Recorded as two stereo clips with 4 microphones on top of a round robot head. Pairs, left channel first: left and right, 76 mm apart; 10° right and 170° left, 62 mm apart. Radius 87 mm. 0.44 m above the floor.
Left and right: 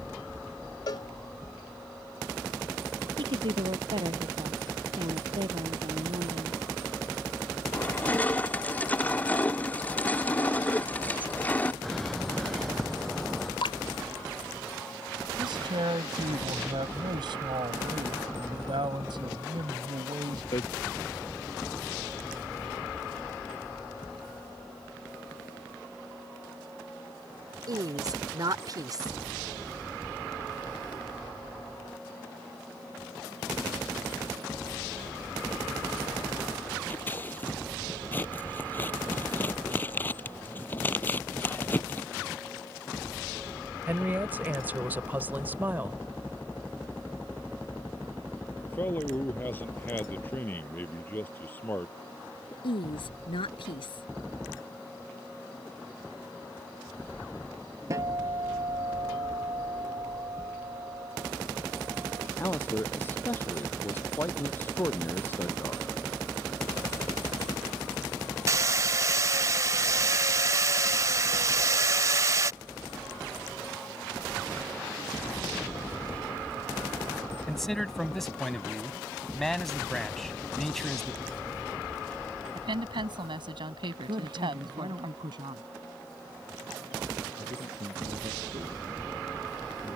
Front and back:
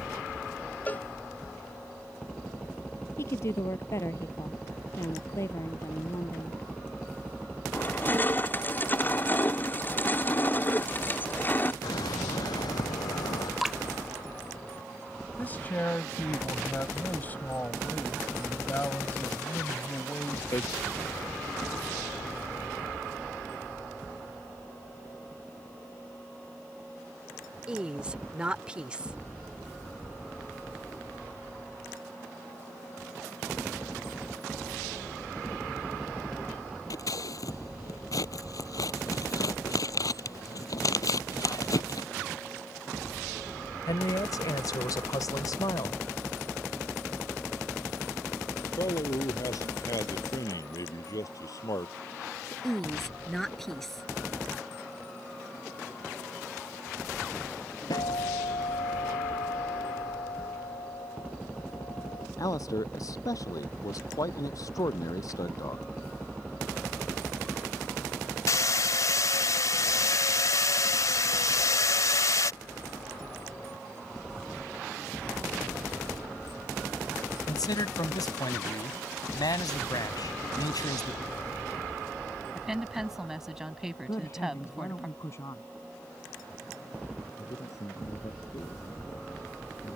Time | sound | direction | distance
0.9 | a cowbell | 55° left | ?
3.2 | a woman speaking | 60° right | ?
7.7 | crushing | 30° left | ?
11.8 | a bird | 5° left | ?
13.6 | dripping | 85° left | ?
15.4 | a man speaking | 70° right | ?
20.5 | hammering | 40° left | ?
27.7 | a woman speaking | 115° right | ?
36.9 | scissors | 20° left | ?
43.9 | a woman speaking | 25° right | ?
48.6 | a man speaking | 20° left | ?
52.6 | a woman speaking | 80° left | ?
57.9 | a guitar | 35° right | ?
62.4 | a man speaking | 20° left | ?
68.5 | hammering | 40° right | ?
77.5 | a man speaking | 5° left | ?
82.5 | a woman speaking | 105° right | ?
84.1 | a woman speaking | 60° right | ?
87.4 | a man speaking | 50° right | ?